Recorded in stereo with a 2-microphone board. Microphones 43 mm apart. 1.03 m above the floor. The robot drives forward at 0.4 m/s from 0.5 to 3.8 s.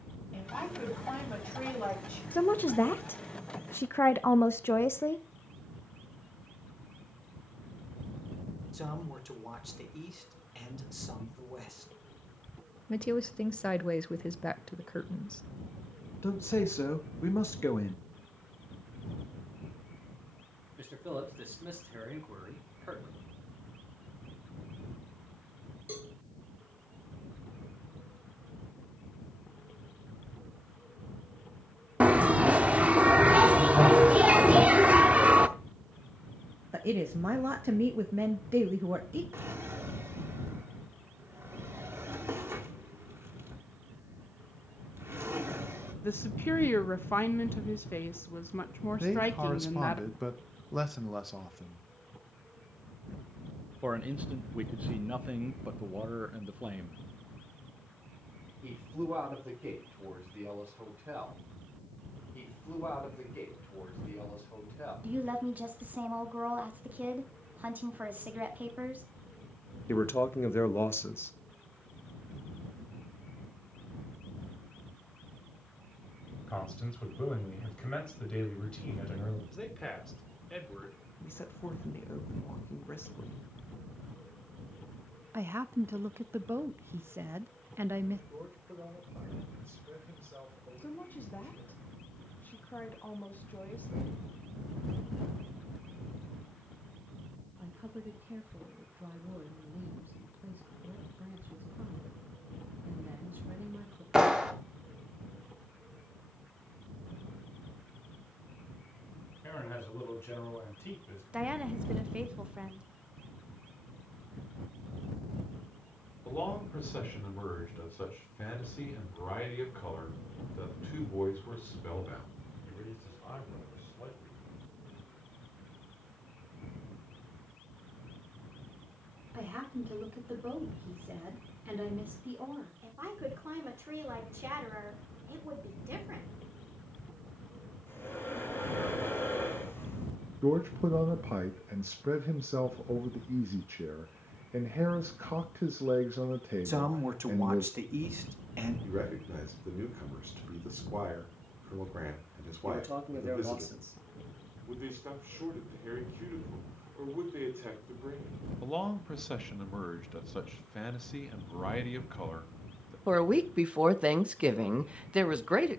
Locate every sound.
0.3 s a woman speaking: 30° left (ahead or behind), 7.5 m; by 2.2 s 35° left (ahead or behind), 6.5 m
2.3 s a woman speaking: 40° left (ahead or behind), 0.8 m; by 5.2 s 65° left (ahead or behind), 0.6 m
8.7 s a man speaking: centre (ahead or behind), 3 m
12.9 s a woman speaking: 20° left (ahead or behind), 0.6 m
16.2 s a man speaking: 80° left, 1.0 m
20.8 s a man speaking: 50° right (ahead or behind), 2 m
25.9 s a cowbell: 50° right (ahead or behind), 2.5 m
32.0 s a bell: 30° right (ahead or behind), 0.7 m
36.7 s a woman speaking: 65° right (ahead or behind), 0.8 m
39.3 s a drawer: 70° right (ahead or behind), 1.2 m
46.0 s a woman speaking: 60° left (ahead or behind), 0.9 m
49.0 s a man speaking: 5° right (ahead or behind), 1.1 m
53.8 s a man speaking: 35° right (ahead or behind), 0.8 m
58.6 s a man speaking: 50° right (ahead or behind), 3.5 m
62.3 s a man speaking: 45° left (ahead or behind), 5.5 m
65.0 s a woman speaking: 40° right (ahead or behind), 1.8 m
69.9 s a man speaking: 65° left (ahead or behind), 0.9 m
76.5 s a man speaking: 25° left (ahead or behind), 5 m
79.5 s a man speaking: 10° left (ahead or behind), 3 m
81.2 s a woman speaking: 60° left (ahead or behind), 1.1 m
85.3 s a woman speaking: 70° right (ahead or behind), 0.7 m
88.3 s a man speaking: 70° right (ahead or behind), 4.5 m
90.8 s a woman speaking: 45° left (ahead or behind), 2.0 m
97.6 s a woman speaking: 50° right (ahead or behind), 1.7 m
104.1 s a clap: 15° right (ahead or behind), 1.8 m
109.4 s a man speaking: 70° left (ahead or behind), 6 m
111.3 s a woman speaking: 25° right (ahead or behind), 1.0 m
116.2 s a man speaking: 50° left (ahead or behind), 4 m
122.7 s a man speaking: 60° left (ahead or behind), 6 m
129.3 s a woman speaking: 45° right (ahead or behind), 4 m
132.8 s a woman speaking: 75° right (ahead or behind), 3 m
137.9 s breathing: 65° left (ahead or behind), 3.5 m
140.4 s a man speaking: 75° right (ahead or behind), 0.9 m
146.7 s a man speaking: 75° right (ahead or behind), 1.7 m
148.8 s a man speaking: 75° right (ahead or behind), 3 m
152.7 s a man speaking: 75° right (ahead or behind), 2 m
154.7 s a man speaking: 65° right (ahead or behind), 3 m
158.6 s a man speaking: 10° left (ahead or behind), 1.3 m
163.1 s a woman speaking: 30° right (ahead or behind), 0.8 m